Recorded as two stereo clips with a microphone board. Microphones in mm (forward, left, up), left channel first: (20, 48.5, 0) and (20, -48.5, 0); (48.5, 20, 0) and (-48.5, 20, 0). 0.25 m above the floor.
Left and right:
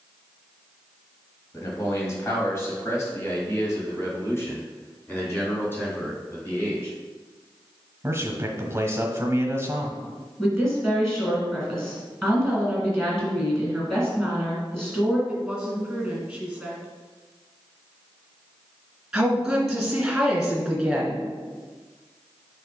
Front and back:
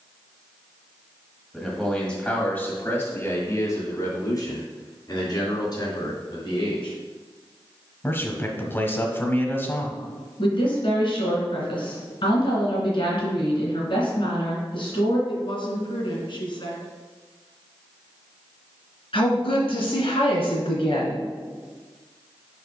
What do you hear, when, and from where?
1.5 s a man speaking: 90° left, 1.7 m; by 7.0 s 20° left, 3.5 m
8.0 s a man speaking: 45° right, 1.2 m
10.4 s a woman speaking: 5° left, 2.5 m
15.3 s a woman speaking: 5° right, 2.5 m
19.1 s a woman speaking: 5° right, 2.5 m